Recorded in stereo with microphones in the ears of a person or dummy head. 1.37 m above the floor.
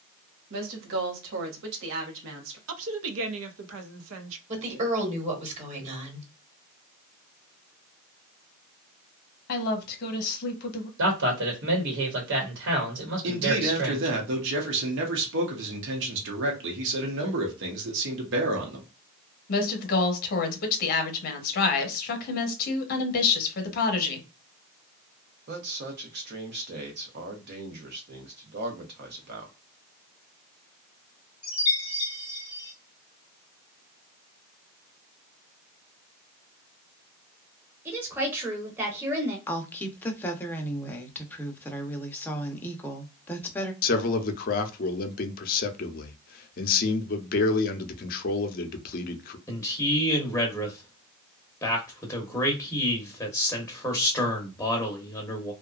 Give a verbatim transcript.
Most of the goals towards which the average man strives. Up to the beginning of the present century. But the Earl knew what was going on. I love to go to sleep with the... Dot thought that if men behaved like that in towns, it must be Indeed, very strange. Indeed, after that, though Jefferson never spoke of his intentions directly, he said a number of things that seemed to bear on them. Most of the goals towards which the average man strives struck him as too unambitious for the prodigy. But such extreme states are dangerous things to dogmatize about. It is quite true that here and there... I'll keep the feather anyway to prove that I really saw an eagle. That's better. Several of the craft were limping perceptibly and seemed but barely under the control of their depleted crew. And he and Redruth backed with a great heave that sent her stern bodily under water.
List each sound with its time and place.
0.5 s a woman speaking: 70° right (ahead or behind), 0.9 m
2.7 s a woman speaking: 80° right, 0.7 m
4.5 s a woman speaking: 35° right (ahead or behind), 1.3 m
9.5 s a woman speaking: 55° left (ahead or behind), 1.0 m
11.0 s a man speaking: 70° right (ahead or behind), 1.1 m
13.2 s a man speaking: 65° right (ahead or behind), 0.9 m
19.5 s a woman speaking: 50° left (ahead or behind), 0.9 m
25.5 s a man speaking: 60° right (ahead or behind), 1.0 m
31.4 s a chime: 5° right (ahead or behind), 1.0 m
37.9 s a woman speaking: 10° right (ahead or behind), 0.9 m
39.5 s a woman speaking: 10° left (ahead or behind), 0.6 m
43.8 s a man speaking: 45° left (ahead or behind), 0.6 m
49.5 s a man speaking: 15° left (ahead or behind), 0.8 m